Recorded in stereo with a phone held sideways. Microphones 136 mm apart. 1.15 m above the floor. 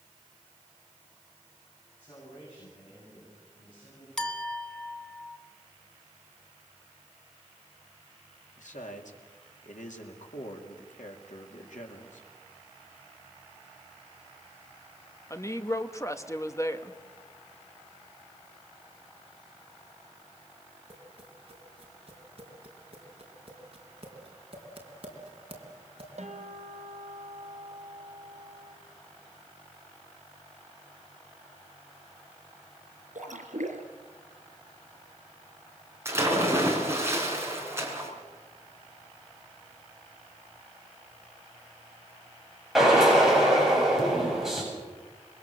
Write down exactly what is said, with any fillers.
Acceleration and vicinity. Besides, it is in accord with the character of their generals. A Negro trustee was there.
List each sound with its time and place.
1.9 s a man speaking: 40° left (ahead or behind), 10 m
4.2 s a clink: 5° left (ahead or behind), 1.3 m
8.6 s a man speaking: 75° left (ahead or behind), 3 m
15.3 s a woman speaking: 25° left (ahead or behind), 1.2 m
20.9 s tapping: 45° right (ahead or behind), 3.5 m
26.2 s a guitar: 60° right (ahead or behind), 3 m
33.1 s a splash: 75° right (ahead or behind), 4 m
36.0 s a splash: 20° right (ahead or behind), 5 m
42.8 s a drill: 5° right (ahead or behind), 8.5 m